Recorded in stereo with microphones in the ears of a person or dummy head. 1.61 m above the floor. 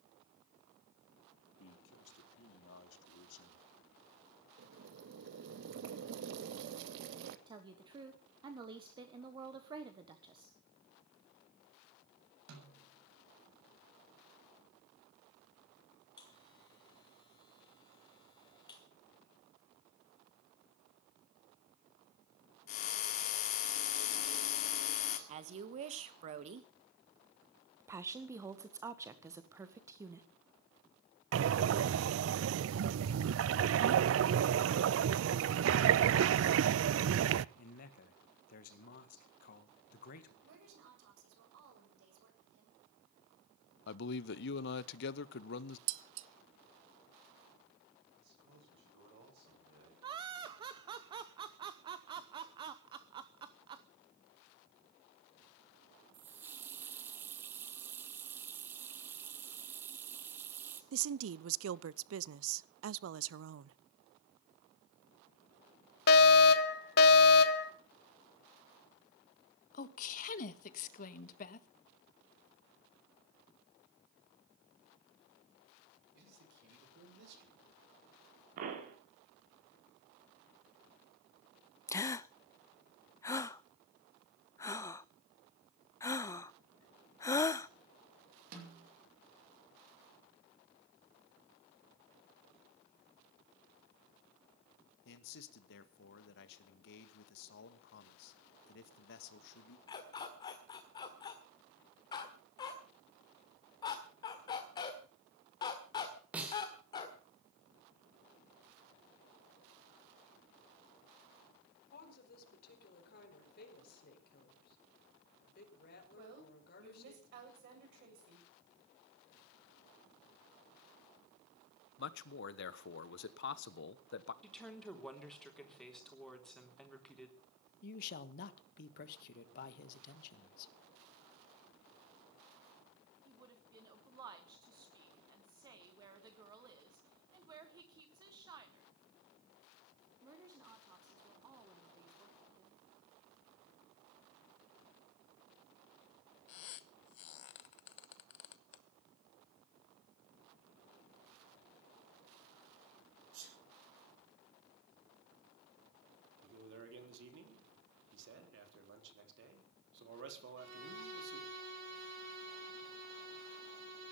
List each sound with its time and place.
1.6 s a man speaking: 80° left, 2.5 m
4.6 s boiling: 65° right (ahead or behind), 1.3 m
7.5 s a woman speaking: 20° right (ahead or behind), 1.5 m
12.5 s a snare drum: 85° right, 8 m
16.2 s a buzzer: 30° left (ahead or behind), 2.5 m
22.7 s a drill: 45° left (ahead or behind), 2.0 m
25.3 s a woman speaking: 35° right (ahead or behind), 1.4 m
27.8 s a woman speaking: 10° right (ahead or behind), 1.7 m
31.3 s breathing: 75° right (ahead or behind), 0.5 m
37.5 s a man speaking: 55° left (ahead or behind), 1.9 m
40.4 s a woman speaking: 85° right, 7.5 m
43.9 s a man speaking: 65° left (ahead or behind), 0.9 m
45.9 s dishes clattering: 45° right (ahead or behind), 0.8 m
48.1 s a man speaking: 60° right (ahead or behind), 9 m
50.0 s laughter: 20° right (ahead or behind), 0.9 m
56.1 s a running tap: 10° right (ahead or behind), 1.4 m
60.9 s a woman speaking: 85° right, 0.7 m
66.1 s a fire alarm: 55° left (ahead or behind), 1.4 m
69.7 s a woman speaking: 50° left (ahead or behind), 1.5 m
76.2 s a man speaking: 70° right (ahead or behind), 7 m
78.6 s a pop: 50° right (ahead or behind), 2.5 m
81.9 s a gasp: 20° left (ahead or behind), 0.5 m
88.5 s a snare drum: 55° right (ahead or behind), 5.5 m
95.0 s a man speaking: 70° left (ahead or behind), 1.4 m
99.9 s a dog barking: 25° left (ahead or behind), 1.6 m
106.3 s a snare drum: 10° right (ahead or behind), 3.5 m
111.9 s a woman speaking: 60° left (ahead or behind), 5 m
116.2 s a woman speaking: 50° right (ahead or behind), 8 m
122.0 s a man speaking: 65° left (ahead or behind), 1.1 m
124.4 s a woman speaking: 5° left (ahead or behind), 3.5 m
127.8 s a man speaking: 55° left (ahead or behind), 1.2 m
133.2 s a woman speaking: 20° right (ahead or behind), 3 m
140.2 s a woman speaking: 20° right (ahead or behind), 2.5 m
146.5 s a squeak: 50° left (ahead or behind), 0.9 m
153.3 s a sneeze: 90° right, 9 m
156.4 s a man speaking: 75° right (ahead or behind), 4 m
160.6 s a violin: 60° right (ahead or behind), 7 m